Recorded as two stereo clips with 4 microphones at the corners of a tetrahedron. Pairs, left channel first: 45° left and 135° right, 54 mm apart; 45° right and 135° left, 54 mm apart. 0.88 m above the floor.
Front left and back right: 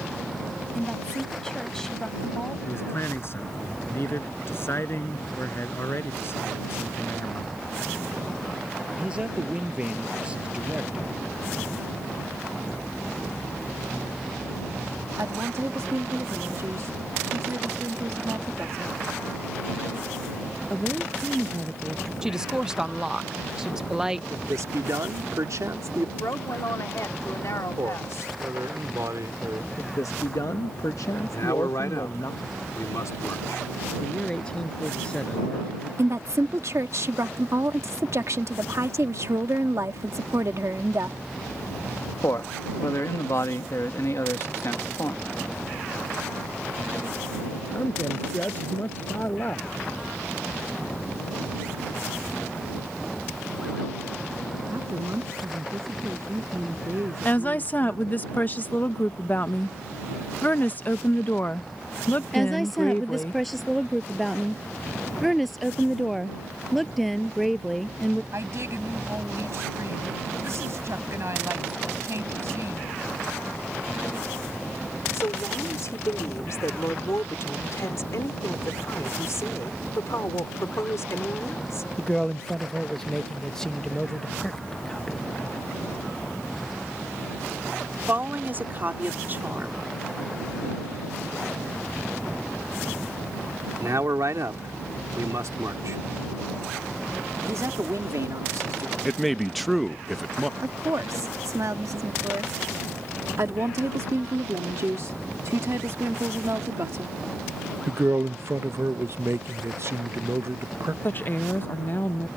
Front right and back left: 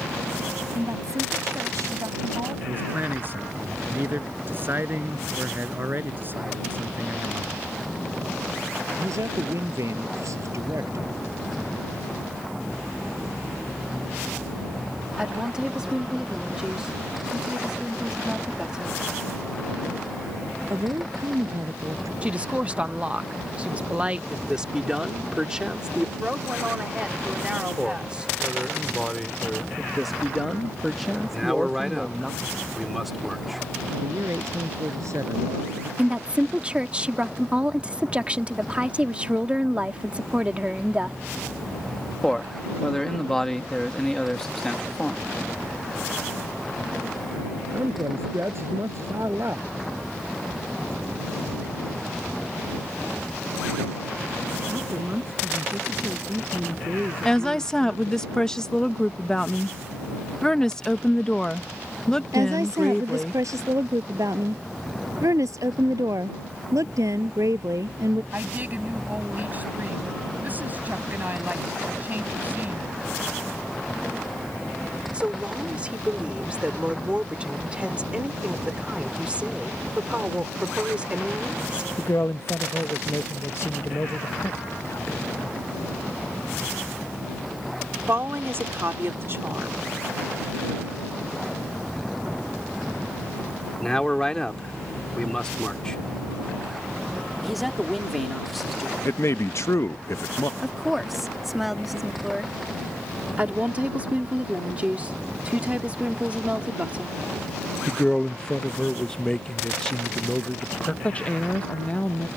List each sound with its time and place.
0.8 s a woman speaking: 125° left
2.6 s a man speaking: 85° left
9.0 s a man speaking: 155° left
15.2 s a woman speaking: 150° right
20.7 s a woman speaking: 130° left
22.2 s a woman speaking: 160° left
24.3 s a man speaking: 150° right
26.2 s a woman speaking: 65° left
27.8 s a man speaking: 130° right
29.8 s a man speaking: 50° left
31.3 s a man speaking: 50° left
34.0 s a man speaking: 115° left
36.0 s a woman speaking: 160° right
42.2 s a man speaking: 35° left
47.7 s a man speaking: 100° left
54.7 s a woman speaking: 175° right
57.2 s a woman speaking: 25° left
62.3 s a woman speaking: 130° left
68.3 s a woman speaking: 170° right
75.1 s a woman speaking: 70° left
82.0 s a man speaking: 35° right
88.1 s a woman speaking: 175° left
93.8 s a man speaking: 120° right
97.4 s a man speaking: 135° right
99.0 s a man speaking: 45° right
100.6 s a woman speaking: 140° right
103.4 s a woman speaking: 165° right
107.9 s a man speaking: 120° right
111.0 s a woman speaking: 10° left